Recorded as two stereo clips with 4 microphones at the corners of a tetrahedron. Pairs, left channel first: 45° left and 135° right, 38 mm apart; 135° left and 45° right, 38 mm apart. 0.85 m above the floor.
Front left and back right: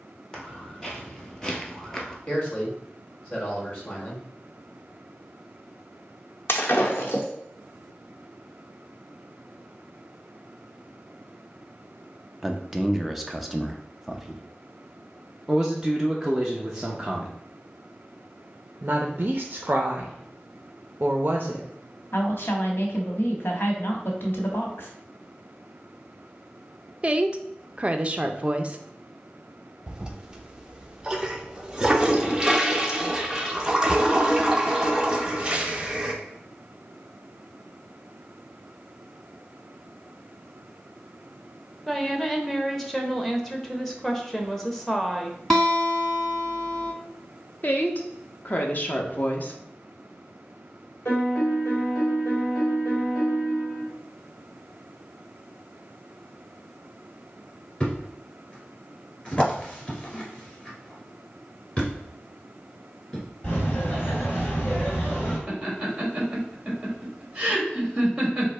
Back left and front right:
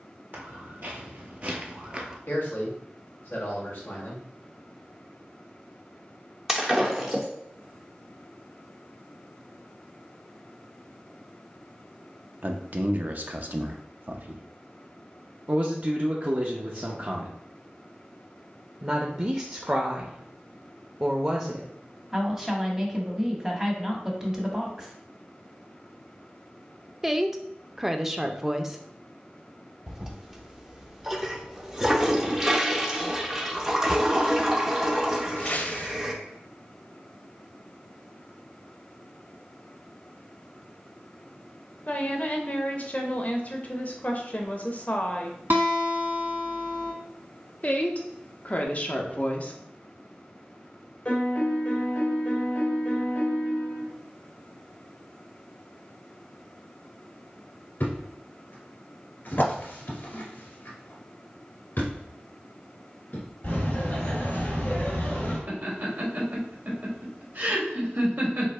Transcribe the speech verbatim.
"Scarcely," said Oliver, smiling. A dangerous customer, thought he. Or was it due to a collision with some comet? Not a beast's cry. Or was it? How else shall I make him believe that I have not looked into the box? "Eight!" cried a sharp voice. Diana and Mary's general answer to this question was a sigh. "Eight!" cried a sharp voice.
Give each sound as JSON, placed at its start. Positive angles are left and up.
{"t": 0.3, "sound": "footsteps", "azimuth_deg": -30, "distance_m": 1.5}
{"t": 2.3, "sound": "a man speaking", "azimuth_deg": 105, "distance_m": 2.0}
{"t": 6.5, "sound": "breaking glass", "azimuth_deg": 35, "distance_m": 1.0}
{"t": 12.4, "sound": "a man speaking", "azimuth_deg": -45, "distance_m": 0.6}
{"t": 15.5, "sound": "a man speaking", "azimuth_deg": -55, "distance_m": 0.7}
{"t": 18.8, "sound": "a woman speaking", "azimuth_deg": -100, "distance_m": 0.6}
{"t": 22.1, "sound": "a woman speaking", "azimuth_deg": 30, "distance_m": 1.3}
{"t": 27.0, "sound": "a woman speaking", "azimuth_deg": -115, "distance_m": 0.5}
{"t": 29.9, "sound": "a toilet flushing", "azimuth_deg": -95, "distance_m": 0.6}
{"t": 35.4, "sound": "a whoosh", "azimuth_deg": 170, "distance_m": 0.6}
{"t": 41.9, "sound": "a woman speaking", "azimuth_deg": 130, "distance_m": 0.9}
{"t": 45.5, "sound": "a guitar", "azimuth_deg": -35, "distance_m": 2.0}
{"t": 47.6, "sound": "a woman speaking", "azimuth_deg": 90, "distance_m": 0.9}
{"t": 51.0, "sound": "a piano", "azimuth_deg": 85, "distance_m": 2.0}
{"t": 57.8, "sound": "a thud", "azimuth_deg": 105, "distance_m": 1.6}
{"t": 63.4, "sound": "laughter", "azimuth_deg": 85, "distance_m": 3.0}
{"t": 65.5, "sound": "laughter", "azimuth_deg": -65, "distance_m": 2.0}